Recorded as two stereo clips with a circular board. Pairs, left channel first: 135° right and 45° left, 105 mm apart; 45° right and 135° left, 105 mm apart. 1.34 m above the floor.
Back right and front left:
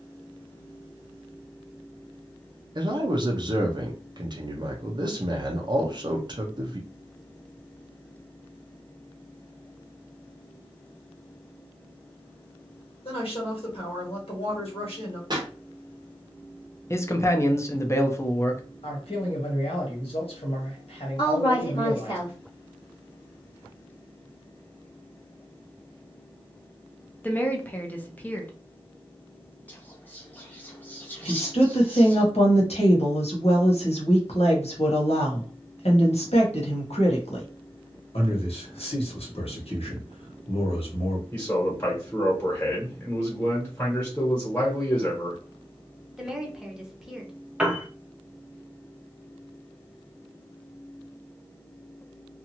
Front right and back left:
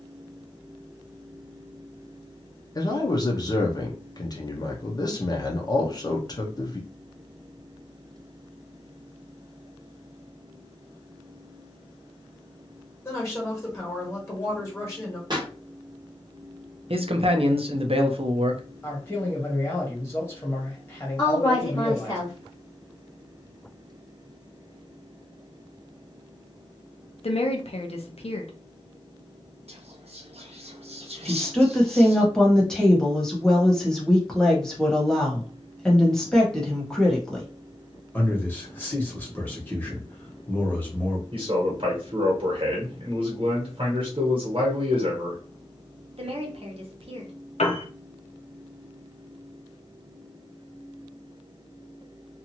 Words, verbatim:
As I was observing, continued Michael, this man also took the view. Then I shut off the power and let the waters rush in. His companions in the baleful work. Our feeling of unreality results from our having I'll write it myself. The married pair disappeared. He stood the thing up on the table as well as his weak legs would allow, and inspected him critically. Under this ceaseless persecution, Laura's more... He saw the pike throw up her head, and was glad to find her still as lively as ever. The married pair disappeared.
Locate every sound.
2.8 s a man speaking: 5° left, 0.5 m
13.1 s a woman speaking: 110° right, 1.4 m
15.3 s a pop: 90° left, 0.8 m
16.9 s a man speaking: 160° left, 0.6 m
18.8 s a man speaking: 110° right, 1.5 m
21.2 s a woman speaking: 110° right, 1.1 m
27.2 s a woman speaking: 60° right, 0.7 m
29.7 s whispering: 150° left, 0.9 m
31.2 s a woman speaking: 130° right, 1.2 m
38.1 s a man speaking: 115° right, 1.3 m
41.3 s a man speaking: 155° left, 1.1 m
46.2 s a woman speaking: 130° left, 0.8 m
47.6 s a piano: 35° right, 0.8 m